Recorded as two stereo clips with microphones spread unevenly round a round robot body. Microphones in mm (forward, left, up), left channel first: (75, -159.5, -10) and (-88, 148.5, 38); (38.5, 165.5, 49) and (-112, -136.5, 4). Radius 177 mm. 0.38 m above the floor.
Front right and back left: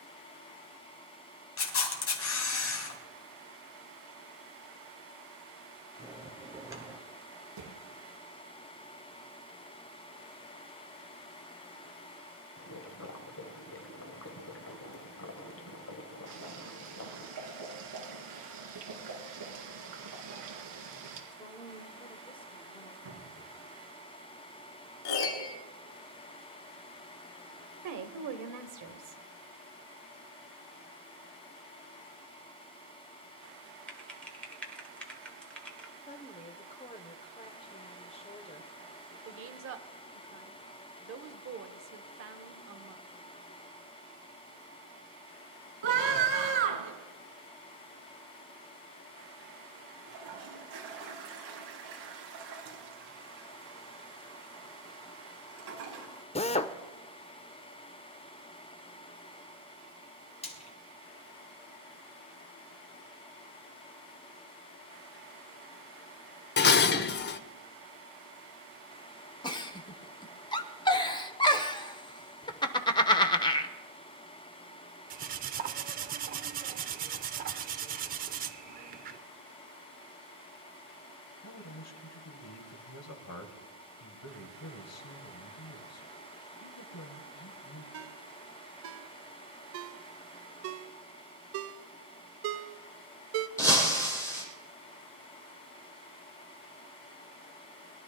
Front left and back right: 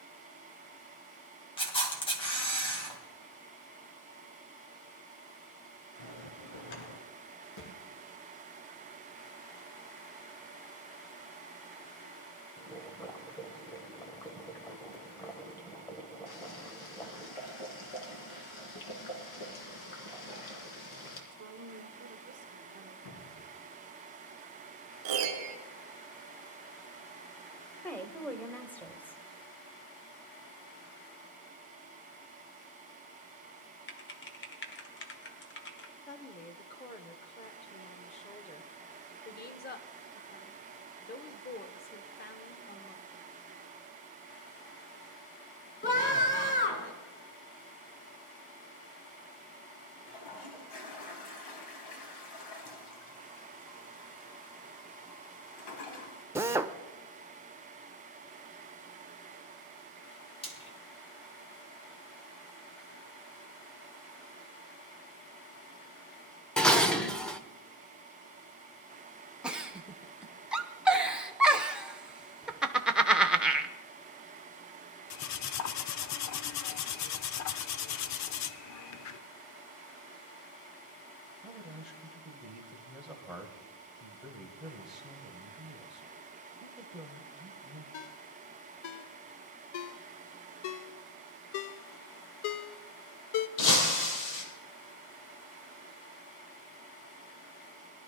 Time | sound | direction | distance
1.6 | a camera shutter | 15° right | 2.5 m
6.0 | a bell | 35° left | 2 m
7.6 | a thud | 75° left | 6 m
12.6 | boiling | 20° right | 1.4 m
16.3 | boiling | 85° left | 3.5 m
21.3 | a woman speaking | 115° right | 1.5 m
23.1 | a cupboard door | 85° left | 4.5 m
25.1 | a piano | 80° right | 2 m
27.8 | a woman speaking | 155° left | 1.4 m
33.9 | typing on a keyboard | 15° left | 1.5 m
36.1 | a woman speaking | 5° right | 1.0 m
39.2 | a woman speaking | 110° left | 0.9 m
45.8 | a scream | 125° left | 4 m
50.0 | a toilet flushing | 80° left | 3 m
56.4 | a drill | 65° right | 0.5 m
60.4 | frying | 10° right | 1.7 m
66.6 | dishes clattering | 30° right | 0.6 m
69.4 | a giggle | 55° right | 0.7 m
75.1 | cutlery clinking | 55° left | 0.7 m
81.4 | a man speaking | 35° right | 2.0 m
87.9 | a ringtone | 65° left | 0.7 m
93.6 | breaking glass | 20° left | 4 m